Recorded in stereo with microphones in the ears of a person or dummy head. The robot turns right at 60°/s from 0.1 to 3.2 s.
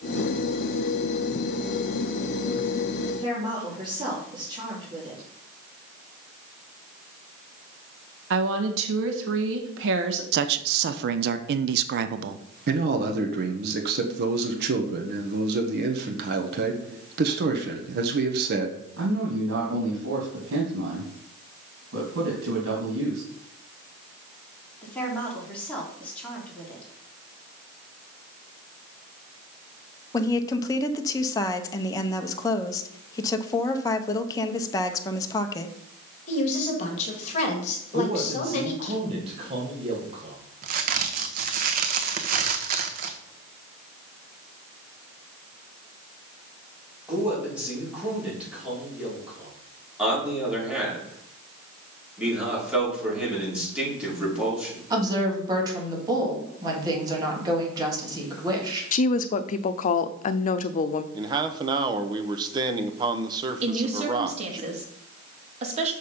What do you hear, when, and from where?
3.1 s a woman speaking: 40° right (ahead or behind), 3 m; by 5.2 s 30° right (ahead or behind), 3 m
8.3 s a woman speaking: 75° right (ahead or behind), 1.5 m
10.3 s a man speaking: 65° right (ahead or behind), 0.7 m
12.7 s a man speaking: 65° right (ahead or behind), 1.3 m
19.0 s a man speaking: 85° right, 3 m
24.8 s a woman speaking: 5° left (ahead or behind), 3.5 m
30.1 s a woman speaking: 20° left (ahead or behind), 1.0 m
36.3 s a woman speaking: 40° left (ahead or behind), 2 m
37.9 s a man speaking: 35° right (ahead or behind), 1.8 m
40.6 s a crack: 50° right (ahead or behind), 1.0 m
47.1 s a man speaking: 10° right (ahead or behind), 5 m
50.0 s a man speaking: 10° right (ahead or behind), 5 m
54.9 s a woman speaking: 25° right (ahead or behind), 3 m
58.9 s a woman speaking: 50° left (ahead or behind), 0.6 m
61.1 s a man speaking: 30° right (ahead or behind), 1.1 m
63.6 s a woman speaking: 45° right (ahead or behind), 2 m